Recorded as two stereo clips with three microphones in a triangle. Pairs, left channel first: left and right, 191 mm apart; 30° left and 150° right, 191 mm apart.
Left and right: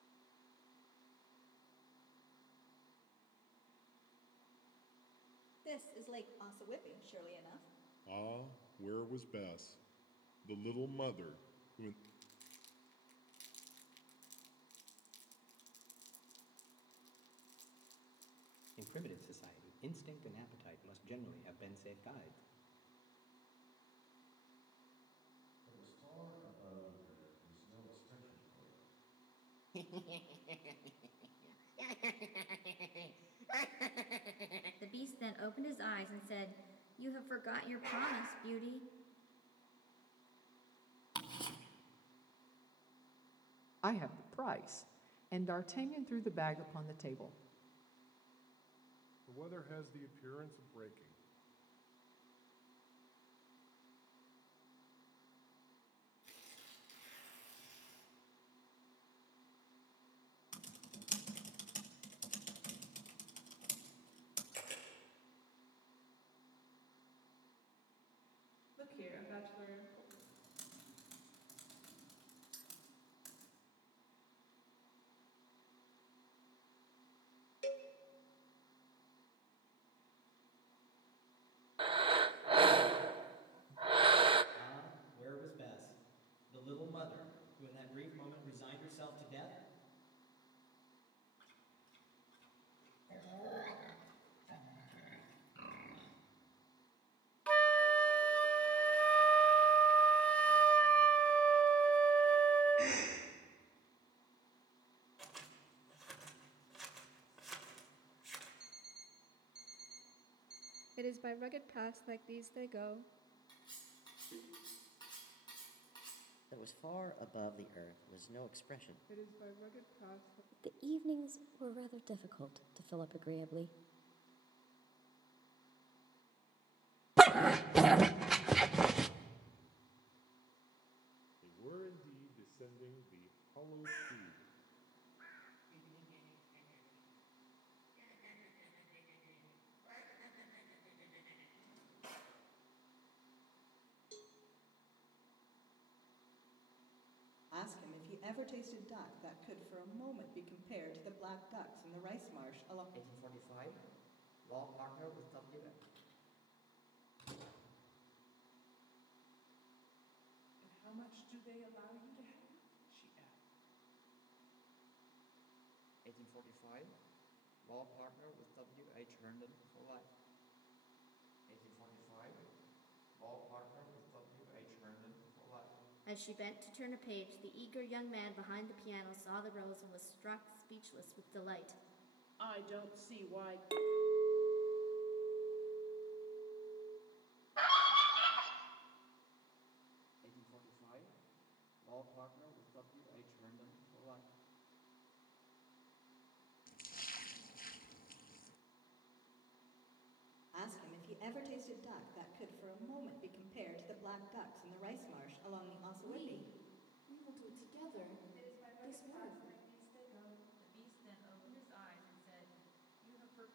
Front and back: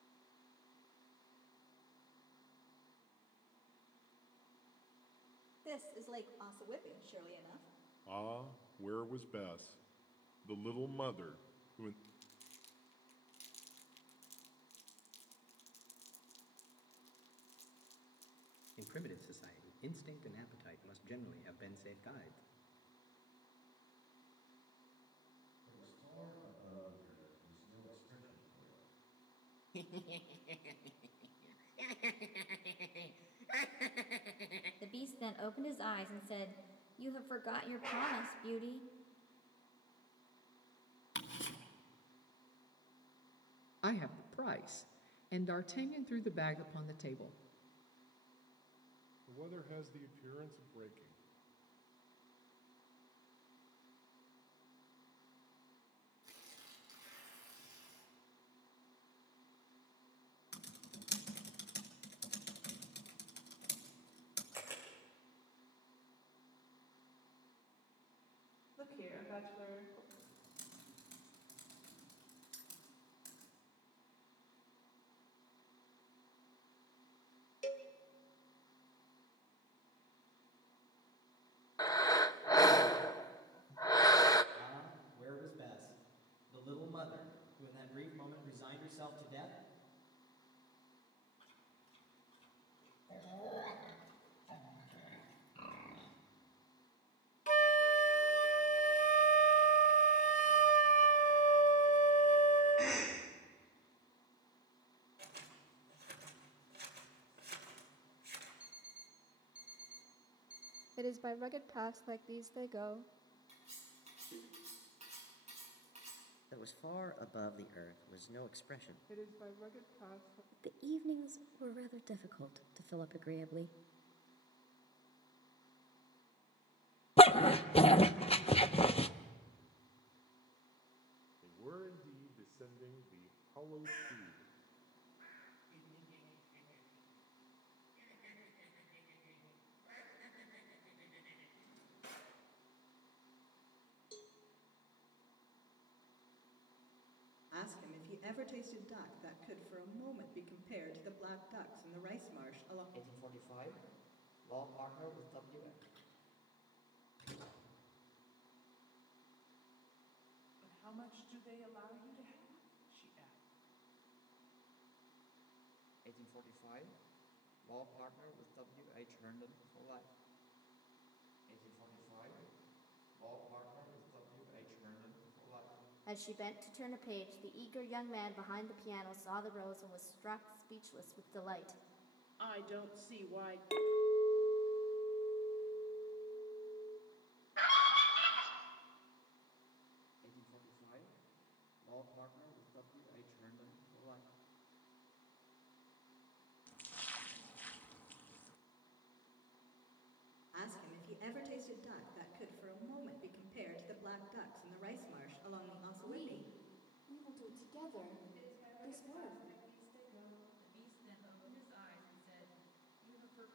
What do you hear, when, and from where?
5.7 s a woman speaking: 130° left, 1.7 m; by 7.7 s 155° left, 2.5 m
8.1 s a man speaking: 110° left, 0.7 m
12.0 s crumpling: 85° left, 1.7 m
18.8 s a man speaking: 40° left, 1.5 m
25.7 s a man speaking: 155° right, 8 m
29.7 s laughter: 20° left, 1.1 m
34.8 s a woman speaking: 90° left, 1.4 m
37.8 s a dog barking: 115° left, 8 m
41.1 s ticking: 25° left, 1.5 m
43.8 s a woman speaking: 15° left, 0.9 m
49.3 s a man speaking: 170° left, 1.3 m
56.2 s tearing paper: 140° left, 5.5 m
60.5 s typing on a keyboard: 50° left, 1.4 m
64.5 s a camera shutter: 135° left, 5.5 m
68.8 s a woman speaking: 105° left, 5.5 m
70.1 s typing on a keyboard: straight behind, 6 m
72.5 s keys jangling: 155° right, 1.5 m
77.6 s a cowbell: 75° left, 2.5 m
81.8 s breathing: 35° right, 0.6 m
84.5 s a man speaking: 145° left, 6.5 m
91.4 s chewing: 90° left, 3 m
97.5 s a flute: 10° left, 0.7 m
102.8 s a cough: 120° left, 3 m
105.2 s scissors: straight behind, 3 m
108.6 s an alarm clock: 125° left, 3.5 m
111.0 s a woman speaking: 80° right, 0.6 m
113.5 s cutlery clinking: 155° left, 7.5 m
116.5 s a man speaking: 50° left, 0.7 m
119.1 s a woman speaking: 110° left, 1.2 m
120.5 s a woman speaking: 155° right, 0.6 m
127.2 s a dog barking: 5° right, 0.6 m
131.4 s a man speaking: 135° left, 1.0 m
133.8 s a bird: 170° left, 3.5 m
135.7 s laughter: 165° right, 9.5 m
141.6 s a drawer: 45° left, 3.5 m
144.1 s a cowbell: 95° left, 2.5 m
147.5 s a woman speaking: 150° right, 2.5 m
152.9 s a man speaking: 80° left, 4.5 m
155.8 s a microwave: 150° right, 9 m
160.6 s a woman speaking: 130° left, 5.5 m
166.1 s a man speaking: 60° left, 1.5 m
171.5 s a man speaking: 165° left, 9 m
176.1 s a woman speaking: 100° left, 1.7 m
182.4 s a woman speaking: 145° right, 2.5 m
183.7 s a clink: 25° right, 1.0 m
187.6 s a scream: 25° left, 3 m
190.2 s a man speaking: 35° left, 2.5 m
196.7 s a splash: 110° left, 0.6 m
200.5 s a woman speaking: 140° right, 2.5 m
206.0 s a woman speaking: 95° left, 4.5 m
208.3 s a woman speaking: 165° left, 9.5 m
210.6 s a woman speaking: 175° right, 7 m